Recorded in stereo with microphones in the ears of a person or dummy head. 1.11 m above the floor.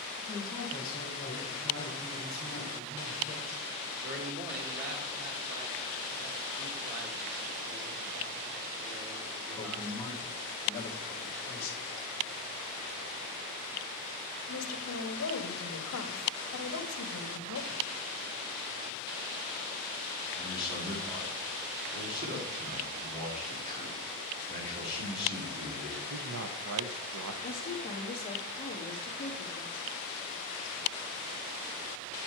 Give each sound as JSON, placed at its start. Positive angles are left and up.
{"t": 0.2, "sound": "a woman speaking", "side_deg": 0, "distance_m": 5.0}
{"t": 4.0, "sound": "a man speaking", "side_deg": -50, "distance_m": 1.7}
{"t": 9.6, "sound": "a man speaking", "side_deg": 15, "distance_m": 2.0}
{"t": 14.5, "sound": "a woman speaking", "side_deg": 75, "distance_m": 1.6}
{"t": 20.4, "sound": "a man speaking", "side_deg": -40, "distance_m": 2.5}
{"t": 26.1, "sound": "a man speaking", "side_deg": -70, "distance_m": 0.8}
{"t": 27.4, "sound": "a woman speaking", "side_deg": 30, "distance_m": 2.0}